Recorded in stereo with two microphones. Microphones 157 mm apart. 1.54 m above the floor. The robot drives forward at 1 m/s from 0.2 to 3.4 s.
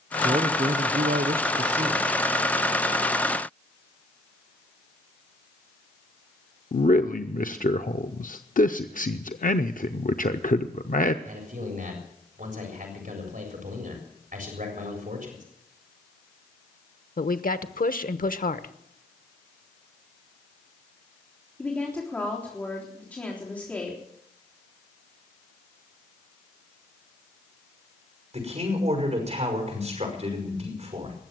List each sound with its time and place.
0.2 s a man speaking: 45° right (ahead or behind), 1.2 m; by 2.1 s 40° right (ahead or behind), 1.3 m
6.7 s a man speaking: 60° left (ahead or behind), 0.6 m
11.2 s a man speaking: 65° right (ahead or behind), 4 m
17.2 s a woman speaking: 65° left (ahead or behind), 0.9 m
21.6 s a woman speaking: 10° left (ahead or behind), 3.5 m
28.3 s a man speaking: 45° right (ahead or behind), 6 m